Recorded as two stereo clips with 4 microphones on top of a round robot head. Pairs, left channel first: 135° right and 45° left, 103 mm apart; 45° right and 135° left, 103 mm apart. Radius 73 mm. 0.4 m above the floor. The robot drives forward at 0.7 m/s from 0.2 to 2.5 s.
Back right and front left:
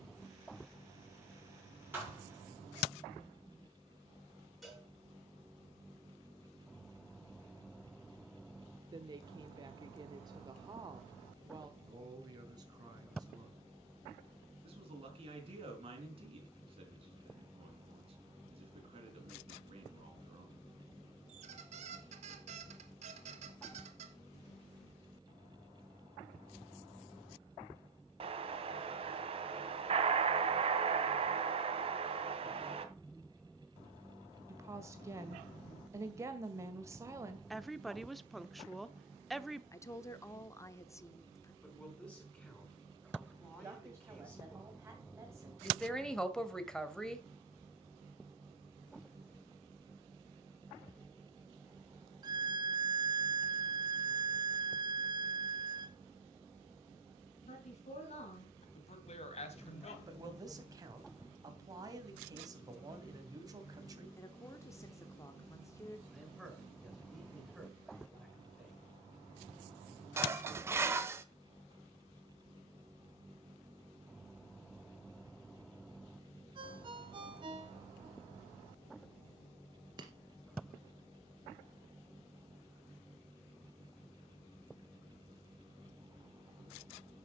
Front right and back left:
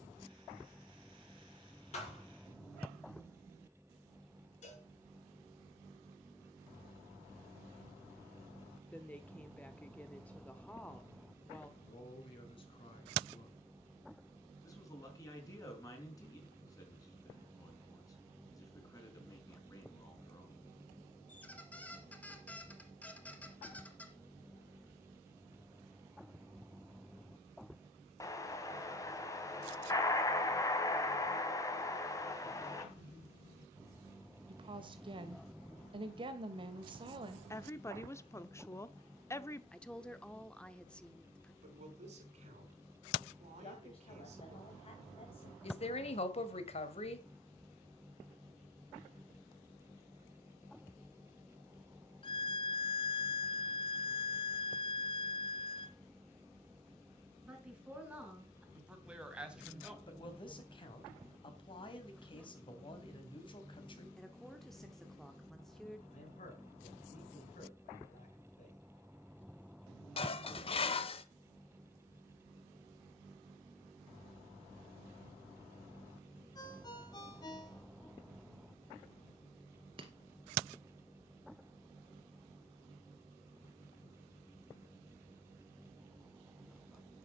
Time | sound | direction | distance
1.9 | a thud | 25° right | 6.5 m
4.6 | a cowbell | 45° right | 6.5 m
8.9 | a woman speaking | 25° left | 1.0 m
11.8 | a man speaking | 5° right | 4 m
14.6 | a man speaking | 15° left | 4.5 m
21.3 | a squeak | 30° left | 1.9 m
28.2 | an explosion | 15° left | 1.9 m
34.5 | a woman speaking | 105° left | 2 m
37.5 | a woman speaking | 45° right | 0.9 m
39.7 | a woman speaking | 115° right | 1.0 m
41.6 | a man speaking | 145° left | 4.5 m
43.6 | a woman speaking | 20° right | 2.5 m
45.6 | a woman speaking | 50° right | 1.9 m
52.2 | a violin | 5° right | 0.8 m
57.4 | a woman speaking | 145° right | 4.5 m
58.8 | a man speaking | 145° right | 3 m
60.1 | a man speaking | 10° right | 3 m
64.2 | a woman speaking | 130° right | 1.5 m
66.1 | a man speaking | 45° right | 6 m
70.2 | dishes clattering | 20° right | 1.3 m
76.5 | a ringtone | 5° left | 2.5 m
80.0 | breaking glass | 95° left | 1.9 m